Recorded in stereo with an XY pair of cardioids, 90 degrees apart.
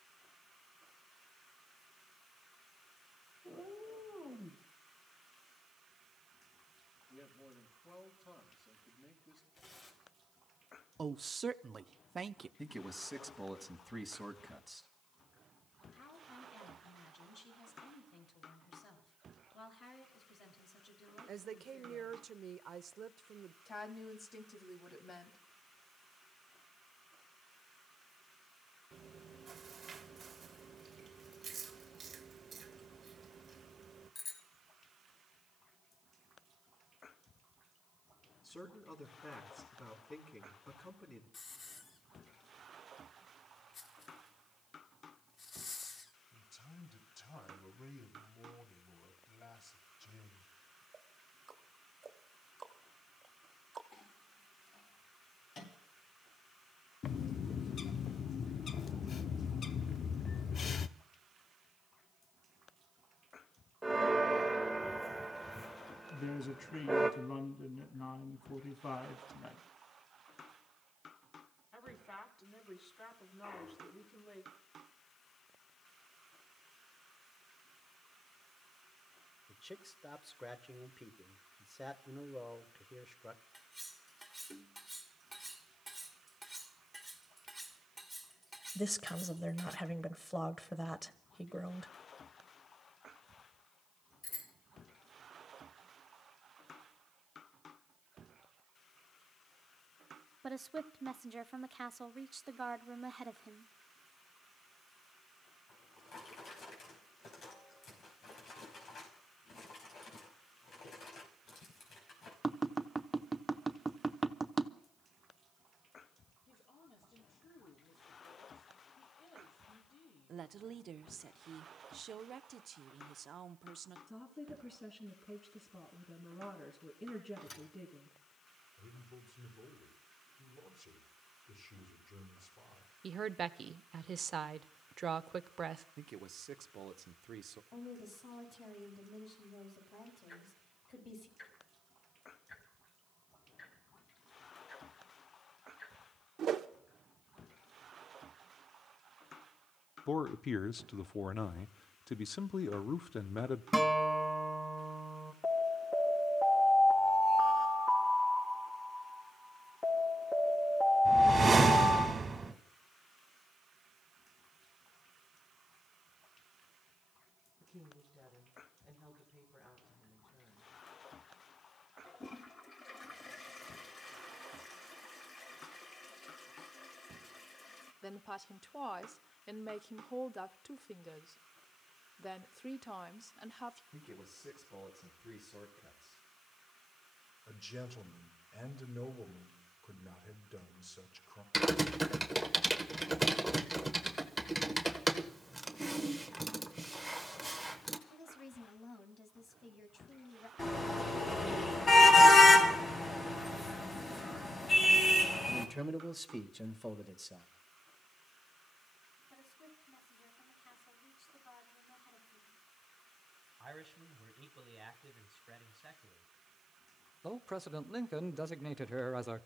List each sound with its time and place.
3.4 s a cat meowing: 50° left, 6 m; by 4.6 s 40° left, 4 m
7.1 s a man speaking: 30° left, 5.5 m
9.5 s tearing paper: 50° left, 4.5 m
11.0 s a woman speaking: 35° right, 0.6 m
12.6 s a man speaking: 10° left, 2.5 m
15.9 s a woman speaking: 65° left, 6.5 m
21.3 s a woman speaking: 60° right, 0.8 m
23.6 s a woman speaking: 45° left, 2 m
28.9 s chewing: 50° right, 1.0 m
34.1 s a bicycle bell: 50° left, 2.5 m
38.4 s a man speaking: 25° left, 5 m
41.3 s a hiss: 50° left, 1.2 m
46.3 s a man speaking: 45° left, 3.5 m
50.9 s ticking: 40° right, 1.6 m
53.9 s a clink: 65° left, 7.5 m
57.0 s a bird: 60° left, 0.6 m
63.8 s a bell: 10° right, 1.4 m
66.1 s a woman speaking: 50° left, 2.5 m
71.7 s a woman speaking: 35° left, 3.5 m
73.4 s a clunk: 45° left, 1.1 m
79.5 s a man speaking: 15° left, 1.3 m
83.5 s cutlery clinking: 5° right, 2.5 m
88.8 s a woman speaking: 10° left, 1.3 m
94.2 s a bicycle bell: 65° left, 7.5 m
100.4 s a woman speaking: 30° right, 0.6 m
105.7 s a drawer: 65° left, 5 m
112.4 s tapping: 20° right, 0.8 m
116.5 s a woman speaking: 70° left, 7 m
120.3 s a woman speaking: 60° right, 0.7 m
124.1 s a woman speaking: 25° left, 3.5 m
127.4 s a thud: 65° left, 8 m
128.8 s a man speaking: 65° left, 8 m
133.0 s a woman speaking: 50° right, 0.7 m
136.0 s a man speaking: 70° right, 0.8 m
137.7 s a woman speaking: 65° left, 8 m
140.3 s ticking: 50° left, 5 m
146.4 s a whoosh: 65° right, 0.8 m
150.1 s a man speaking: 50° left, 0.6 m
153.7 s a guitar: 5° left, 1.9 m
155.4 s an alarm: 30° left, 5.5 m
161.1 s a whoosh: 35° right, 1.8 m
167.6 s a woman speaking: 30° left, 3.5 m
172.0 s a toilet flushing: 45° left, 2 m
178.0 s a woman speaking: 5° left, 0.7 m
183.9 s a man speaking: 35° left, 3.5 m
187.5 s a man speaking: 15° left, 5 m
191.5 s typing on a keyboard: straight ahead, 1.2 m
198.1 s a woman speaking: 60° left, 2 m
200.6 s a car horn: 45° left, 4.5 m
205.4 s a man speaking: 10° left, 1.7 m
209.3 s a woman speaking: 55° left, 4 m
213.6 s a man speaking: 25° right, 1.8 m
217.2 s a man speaking: 5° right, 0.7 m